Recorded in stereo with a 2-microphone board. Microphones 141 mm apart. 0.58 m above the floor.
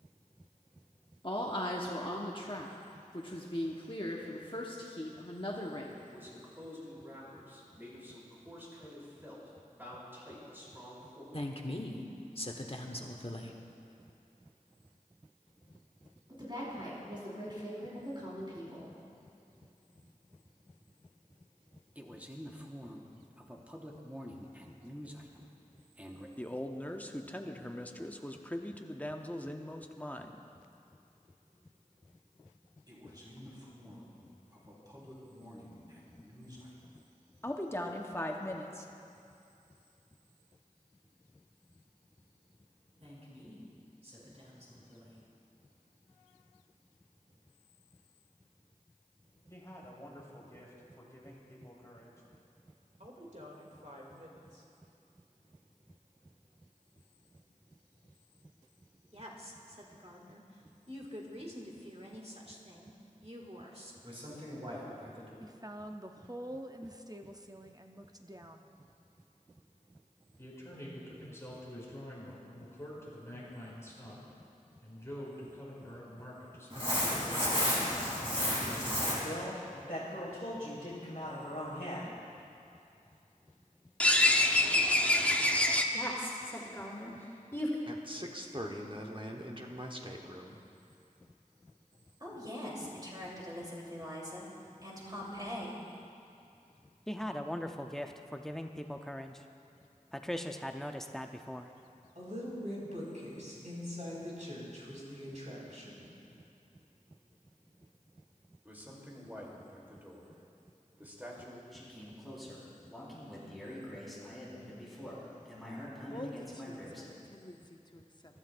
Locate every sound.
1.2 s a woman speaking: 35° left (ahead or behind), 1.0 m
6.1 s a man speaking: 15° right (ahead or behind), 4.5 m
11.3 s a woman speaking: 40° left (ahead or behind), 1.2 m
16.3 s a woman speaking: 35° right (ahead or behind), 4.5 m
21.9 s a man speaking: 10° right (ahead or behind), 1.1 m
26.4 s a man speaking: 10° left (ahead or behind), 0.7 m
32.9 s a man speaking: 30° right (ahead or behind), 3.5 m
37.4 s a woman speaking: 20° left (ahead or behind), 0.9 m
43.0 s a woman speaking: 50° right (ahead or behind), 5.5 m
49.5 s a man speaking: 25° left (ahead or behind), 2.5 m
53.0 s a woman speaking: 55° right (ahead or behind), 2.5 m
59.1 s a woman speaking: 45° right (ahead or behind), 1.8 m
64.0 s a man speaking: 45° right (ahead or behind), 4.5 m
65.4 s a woman speaking: 25° right (ahead or behind), 0.6 m
70.4 s a man speaking: 20° left (ahead or behind), 5 m
76.7 s crumpling: 40° right (ahead or behind), 3 m
79.2 s a man speaking: 55° left (ahead or behind), 3 m
84.0 s a bird: 10° left (ahead or behind), 0.7 m
85.9 s a woman speaking: 15° left (ahead or behind), 2 m
87.9 s a man speaking: 35° right (ahead or behind), 1.1 m
92.2 s a woman speaking: 30° right (ahead or behind), 3 m
97.1 s a man speaking: 5° left (ahead or behind), 0.6 m
102.2 s a woman speaking: 60° right (ahead or behind), 4.5 m
108.7 s a man speaking: 15° right (ahead or behind), 2.5 m
111.7 s a man speaking: centre (ahead or behind), 4.5 m
116.1 s a woman speaking: 30° left (ahead or behind), 0.8 m